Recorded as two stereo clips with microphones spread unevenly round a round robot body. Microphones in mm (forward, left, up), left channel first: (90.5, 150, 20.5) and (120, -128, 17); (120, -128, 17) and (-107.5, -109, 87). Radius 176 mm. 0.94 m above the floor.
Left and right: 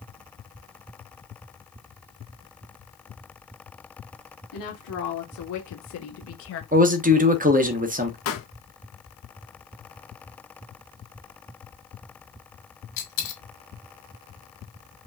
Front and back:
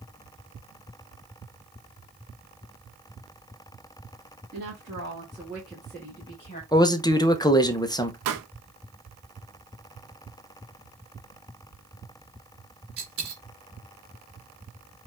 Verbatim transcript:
And after all, it's a wicked city to be careful. Or was it due to a collision with some...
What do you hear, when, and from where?
4.5 s a woman speaking: 110° left, 1.3 m; by 6.6 s 50° left, 1.0 m
6.7 s a man speaking: 40° right, 1.0 m
8.2 s a pop: 145° left, 0.6 m
13.0 s a dropped coin: 120° left, 2 m